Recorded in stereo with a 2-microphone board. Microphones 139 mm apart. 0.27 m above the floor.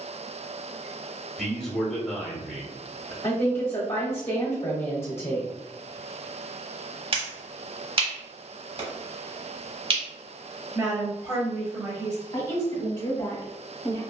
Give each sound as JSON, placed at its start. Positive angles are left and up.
{"t": 1.4, "sound": "a man speaking", "side_deg": 0, "distance_m": 1.0}
{"t": 3.2, "sound": "a woman speaking", "side_deg": 20, "distance_m": 0.9}
{"t": 7.1, "sound": "a finger snap", "side_deg": -40, "distance_m": 0.9}
{"t": 10.8, "sound": "a woman speaking", "side_deg": -20, "distance_m": 1.0}
{"t": 12.3, "sound": "a woman speaking", "side_deg": 25, "distance_m": 1.1}